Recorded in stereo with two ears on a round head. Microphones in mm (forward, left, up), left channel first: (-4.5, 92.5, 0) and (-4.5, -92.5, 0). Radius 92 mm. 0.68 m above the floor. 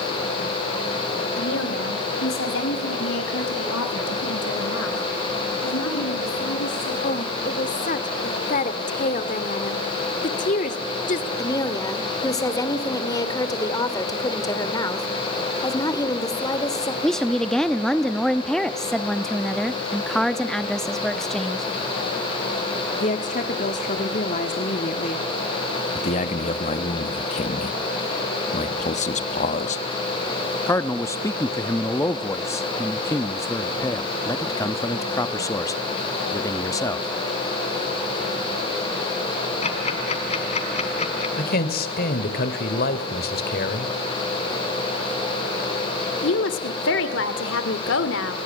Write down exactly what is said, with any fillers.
Amelia, who says anything he occurred to be offered to put into her mouth, is not even the slightest surprise. Oh, it was such a pathetic tale, Diana. The tears just... Amelia, who says anything that may occur to be offered to put into her mouth, has not even the slightest... We shall meet again in London or in Paris, said one to another, and cards and addresses were exchanged. The exchequer bills shall be realized immediately. The agony of my wound overcame me. My pulses paused. The cardinal was speaking to him in a low voice, and the king was very pale. Let it come from its proper source, within yourself. I can't stand a country life, Missus Carey. You must be very glad to have me go now.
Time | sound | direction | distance
1.4 | a woman speaking | 65° left (ahead or behind) | 4 m
7.0 | a woman speaking | 40° left (ahead or behind) | 1.6 m
11.4 | a woman speaking | 20° left (ahead or behind) | 1.9 m
17.0 | a woman speaking | centre (ahead or behind) | 0.7 m
23.0 | a woman speaking | 40° left (ahead or behind) | 1.5 m
25.9 | a man speaking | 35° left (ahead or behind) | 1.3 m
30.7 | a man speaking | 15° left (ahead or behind) | 0.6 m
34.2 | a man speaking | 15° left (ahead or behind) | 0.8 m
39.6 | ticking | 30° left (ahead or behind) | 4.5 m
41.4 | a man speaking | 45° left (ahead or behind) | 2 m
46.2 | a woman speaking | 65° left (ahead or behind) | 1.7 m